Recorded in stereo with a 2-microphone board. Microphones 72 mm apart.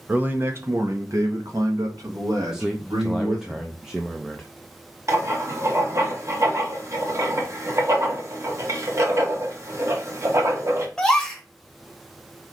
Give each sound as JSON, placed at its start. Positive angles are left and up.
{"t": 0.1, "sound": "a man speaking", "side_deg": -20, "distance_m": 0.6}
{"t": 2.5, "sound": "a man speaking", "side_deg": -5, "distance_m": 0.5}
{"t": 5.1, "sound": "writing", "side_deg": -45, "distance_m": 1.2}
{"t": 11.0, "sound": "a gasp", "side_deg": 10, "distance_m": 1.2}